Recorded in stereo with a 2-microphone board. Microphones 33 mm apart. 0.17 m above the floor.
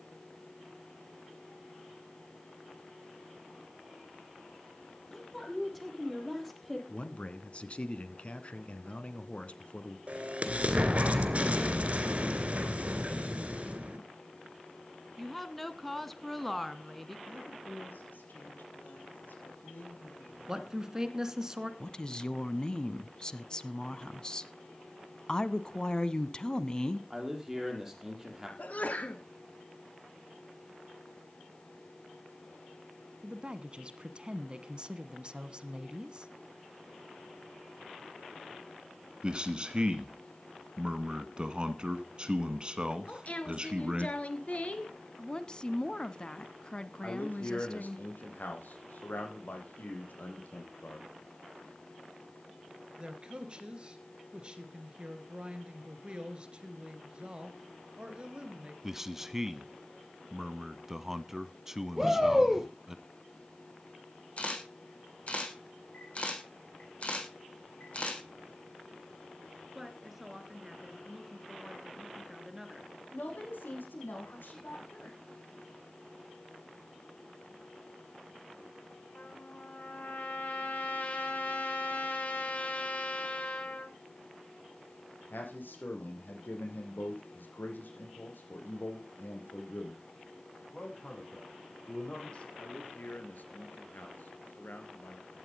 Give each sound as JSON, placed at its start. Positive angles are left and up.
{"t": 5.1, "sound": "a woman speaking", "side_deg": 10, "distance_m": 6.0}
{"t": 6.9, "sound": "a man speaking", "side_deg": 35, "distance_m": 2.0}
{"t": 10.1, "sound": "an explosion", "side_deg": -40, "distance_m": 2.5}
{"t": 15.2, "sound": "a woman speaking", "side_deg": 5, "distance_m": 1.7}
{"t": 17.3, "sound": "a woman speaking", "side_deg": 65, "distance_m": 5.0}
{"t": 20.5, "sound": "a man speaking", "side_deg": -15, "distance_m": 2.0}
{"t": 21.8, "sound": "a woman speaking", "side_deg": 25, "distance_m": 1.1}
{"t": 27.1, "sound": "a man speaking", "side_deg": -10, "distance_m": 5.5}
{"t": 28.6, "sound": "a sneeze", "side_deg": 45, "distance_m": 2.0}
{"t": 33.2, "sound": "a woman speaking", "side_deg": -30, "distance_m": 1.3}
{"t": 39.2, "sound": "a man speaking", "side_deg": -30, "distance_m": 1.7}
{"t": 43.1, "sound": "a woman speaking", "side_deg": 45, "distance_m": 3.0}
{"t": 45.2, "sound": "a woman speaking", "side_deg": 25, "distance_m": 1.2}
{"t": 47.0, "sound": "a man speaking", "side_deg": 60, "distance_m": 6.0}
{"t": 53.0, "sound": "a man speaking", "side_deg": -30, "distance_m": 2.5}
{"t": 58.8, "sound": "a man speaking", "side_deg": -15, "distance_m": 1.0}
{"t": 62.0, "sound": "a shout", "side_deg": -15, "distance_m": 6.5}
{"t": 64.4, "sound": "a camera shutter", "side_deg": 40, "distance_m": 5.0}
{"t": 69.7, "sound": "a woman speaking", "side_deg": -5, "distance_m": 3.0}
{"t": 73.1, "sound": "a woman speaking", "side_deg": 75, "distance_m": 8.0}
{"t": 79.2, "sound": "a trumpet", "side_deg": 45, "distance_m": 5.0}
{"t": 85.3, "sound": "a man speaking", "side_deg": 80, "distance_m": 7.5}
{"t": 90.7, "sound": "a man speaking", "side_deg": 30, "distance_m": 8.5}
{"t": 92.6, "sound": "a man speaking", "side_deg": 60, "distance_m": 3.0}